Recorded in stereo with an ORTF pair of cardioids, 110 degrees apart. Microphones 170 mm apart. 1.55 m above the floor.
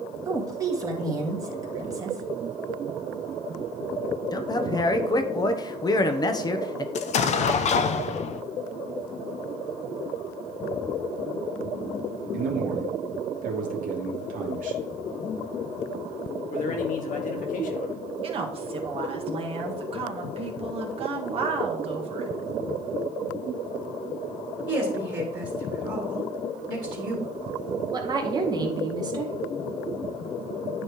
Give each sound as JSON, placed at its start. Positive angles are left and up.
{"t": 0.2, "sound": "a woman speaking", "azimuth_deg": -20, "distance_m": 2.0}
{"t": 4.3, "sound": "a man speaking", "azimuth_deg": 25, "distance_m": 1.0}
{"t": 7.0, "sound": "an explosion", "azimuth_deg": 45, "distance_m": 0.6}
{"t": 12.3, "sound": "a man speaking", "azimuth_deg": -55, "distance_m": 2.0}
{"t": 16.5, "sound": "a man speaking", "azimuth_deg": 60, "distance_m": 1.7}
{"t": 18.2, "sound": "a woman speaking", "azimuth_deg": -35, "distance_m": 1.6}
{"t": 24.7, "sound": "a woman speaking", "azimuth_deg": -25, "distance_m": 3.0}
{"t": 27.9, "sound": "a woman speaking", "azimuth_deg": -25, "distance_m": 1.7}